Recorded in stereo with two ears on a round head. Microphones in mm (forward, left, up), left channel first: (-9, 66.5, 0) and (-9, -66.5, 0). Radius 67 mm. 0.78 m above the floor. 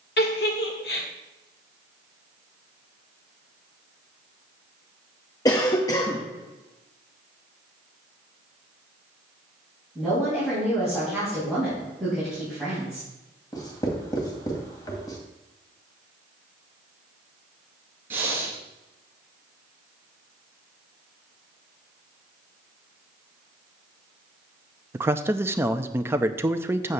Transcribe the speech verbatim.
No one ever knew a sarcastic woman who could keep friends. The crust of the snow has been covered two or three times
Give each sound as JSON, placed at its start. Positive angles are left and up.
{"t": 0.2, "sound": "a giggle", "side_deg": 75, "distance_m": 1.7}
{"t": 5.5, "sound": "a cough", "side_deg": 25, "distance_m": 0.8}
{"t": 9.9, "sound": "a woman speaking", "side_deg": 5, "distance_m": 5.0}
{"t": 13.5, "sound": "writing", "side_deg": 25, "distance_m": 2.0}
{"t": 18.1, "sound": "breathing", "side_deg": -15, "distance_m": 3.0}
{"t": 24.9, "sound": "a man speaking", "side_deg": -15, "distance_m": 0.6}